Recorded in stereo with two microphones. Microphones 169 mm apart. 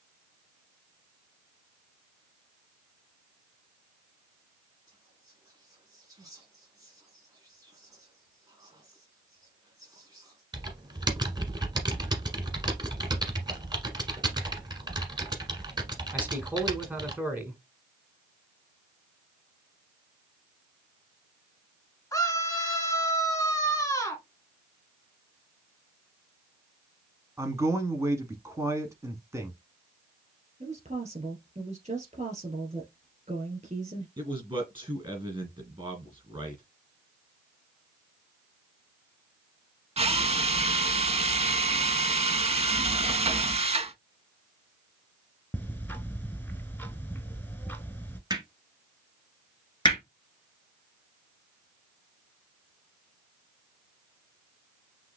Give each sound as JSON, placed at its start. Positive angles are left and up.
{"t": 4.9, "sound": "whispering", "side_deg": -20, "distance_m": 1.5}
{"t": 10.5, "sound": "typing on a keyboard", "side_deg": -25, "distance_m": 1.3}
{"t": 16.1, "sound": "a man speaking", "side_deg": -10, "distance_m": 1.1}
{"t": 22.1, "sound": "a scream", "side_deg": 20, "distance_m": 1.6}
{"t": 27.4, "sound": "a man speaking", "side_deg": -15, "distance_m": 1.0}
{"t": 30.6, "sound": "a woman speaking", "side_deg": -40, "distance_m": 2.5}
{"t": 34.2, "sound": "a man speaking", "side_deg": -30, "distance_m": 2.0}
{"t": 40.0, "sound": "a drill", "side_deg": -40, "distance_m": 0.5}
{"t": 45.5, "sound": "ticking", "side_deg": 10, "distance_m": 0.7}
{"t": 48.3, "sound": "hammering", "side_deg": -25, "distance_m": 1.4}
{"t": 49.9, "sound": "hammering", "side_deg": 30, "distance_m": 2.0}